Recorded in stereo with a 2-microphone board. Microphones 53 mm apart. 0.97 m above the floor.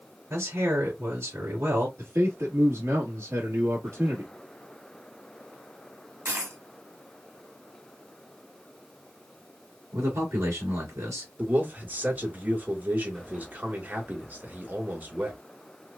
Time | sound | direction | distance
0.3 | a man speaking | 50° right (ahead or behind) | 3 m
2.0 | a man speaking | 65° right (ahead or behind) | 1.4 m
6.2 | a dropped coin | 55° right (ahead or behind) | 1.5 m
9.9 | a man speaking | 75° right (ahead or behind) | 3 m
11.4 | a man speaking | 35° right (ahead or behind) | 1.5 m